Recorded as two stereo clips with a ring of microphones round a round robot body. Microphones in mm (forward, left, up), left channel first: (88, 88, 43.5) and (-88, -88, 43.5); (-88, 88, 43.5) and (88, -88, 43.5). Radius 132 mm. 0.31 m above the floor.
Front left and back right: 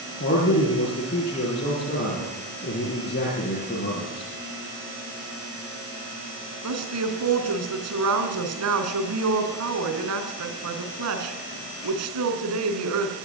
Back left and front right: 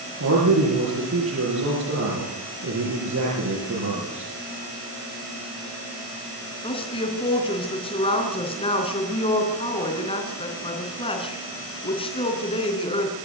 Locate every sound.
0.2 s a man speaking: 10° right, 7.5 m
6.6 s a woman speaking: 155° right, 4 m